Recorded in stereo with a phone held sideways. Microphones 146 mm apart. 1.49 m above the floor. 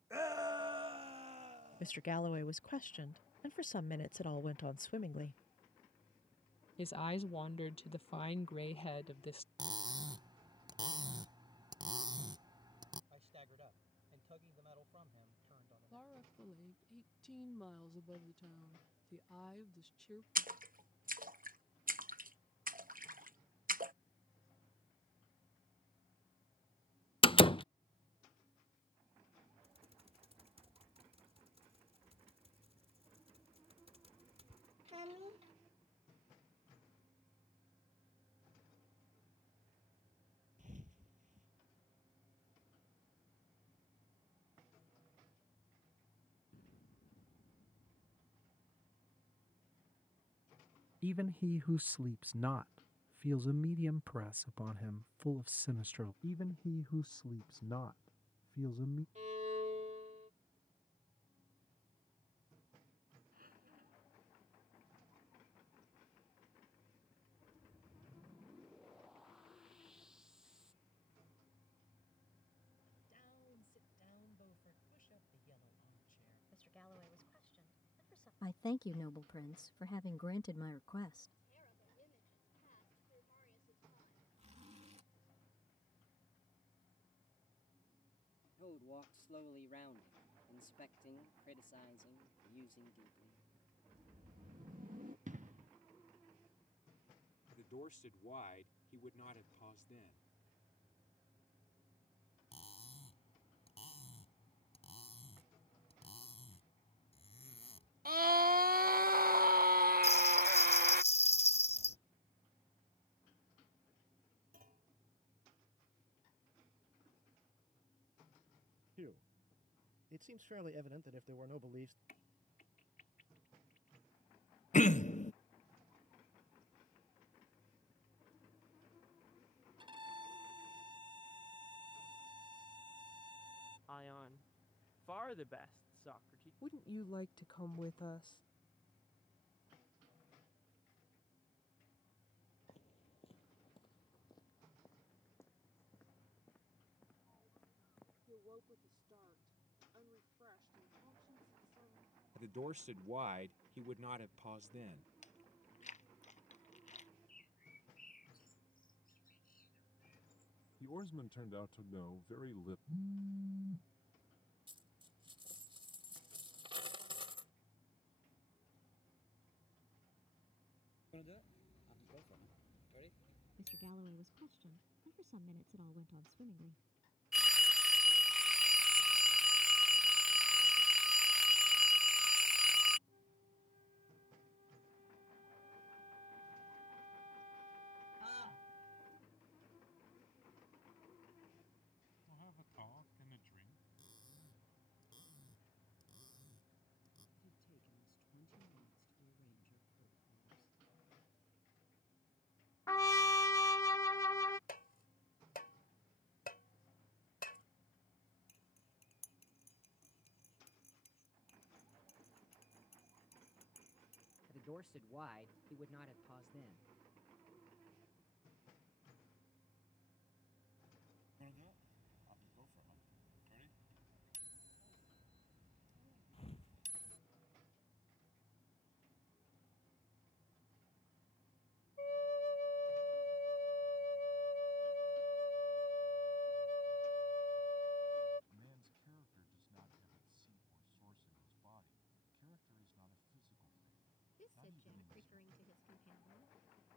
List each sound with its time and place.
0.1 s a shout: 20° right (ahead or behind); by 1.9 s 55° right (ahead or behind)
1.8 s a woman speaking: 65° left (ahead or behind)
6.8 s a woman speaking: 40° left (ahead or behind)
9.6 s cutlery clinking: 30° right (ahead or behind)
13.1 s a man speaking: 45° right (ahead or behind)
15.9 s a woman speaking: 5° left (ahead or behind)
20.4 s a splash: 70° right (ahead or behind)
27.2 s a door slam: 35° left (ahead or behind)
29.6 s typing on a keyboard: 45° right (ahead or behind)
34.9 s a child speaking: 45° right (ahead or behind)
40.6 s a thud: 60° right (ahead or behind)
46.5 s an explosion: 85° left
51.0 s a man speaking: 10° right (ahead or behind)
56.2 s a man speaking: 30° left (ahead or behind)
59.1 s a violin: 55° right (ahead or behind)
63.3 s a squeak: 80° right
67.4 s a whoosh: 5° right (ahead or behind)
72.9 s a woman speaking: 70° left (ahead or behind)
76.5 s a woman speaking: 10° left (ahead or behind)
78.4 s a woman speaking: 30° left (ahead or behind)
81.4 s a woman speaking: 65° left (ahead or behind)
84.4 s a zipper: 50° right (ahead or behind)
88.6 s a man speaking: 60° left (ahead or behind)
93.9 s a whoosh: 70° right (ahead or behind)
95.3 s an explosion: 60° right (ahead or behind)
97.5 s a man speaking: 60° left (ahead or behind)
102.5 s cutlery clinking: 40° left (ahead or behind)
108.0 s a scream: 85° right
110.0 s a bell: 45° left (ahead or behind)
114.5 s a clunk: 85° right
119.0 s a man speaking: 60° right (ahead or behind)
122.1 s a crack: 70° left (ahead or behind)
124.7 s throat clearing: 55° left (ahead or behind)
129.8 s a violin: 35° right (ahead or behind)
133.9 s a man speaking: 10° left (ahead or behind)
136.6 s a woman speaking: 30° left (ahead or behind)
142.7 s footsteps: 50° left (ahead or behind); by 148.2 s 5° left (ahead or behind)
148.3 s a woman speaking: 30° right (ahead or behind)
152.3 s a man speaking: 55° right (ahead or behind)
155.2 s chewing: 55° left (ahead or behind)
157.3 s a bird: 75° left (ahead or behind)
160.8 s a man speaking: 35° left (ahead or behind)
162.9 s a phone buzzing: 30° right (ahead or behind)
164.7 s a dropped coin: 35° right (ahead or behind)
171.1 s a bicycle bell: 45° left (ahead or behind)
173.6 s a woman speaking: 50° right (ahead or behind)
177.3 s a phone ringing: 5° right (ahead or behind)
183.1 s a flute: 65° right (ahead or behind)
188.2 s a scream: 50° right (ahead or behind)
192.3 s a man speaking: 75° left (ahead or behind)
194.0 s cutlery clinking: 30° left (ahead or behind)
197.4 s a woman speaking: 85° left
202.9 s a trumpet: 20° left (ahead or behind)
204.7 s tapping: 85° left
208.5 s cutlery clinking: 45° left (ahead or behind)
214.5 s a man speaking: 5° right (ahead or behind)
221.4 s a bicycle bell: 55° right (ahead or behind)
226.3 s a thud: 40° left (ahead or behind)
232.0 s a flute: 75° left (ahead or behind)
238.5 s a man speaking: 35° right (ahead or behind)
244.4 s a woman speaking: 55° left (ahead or behind)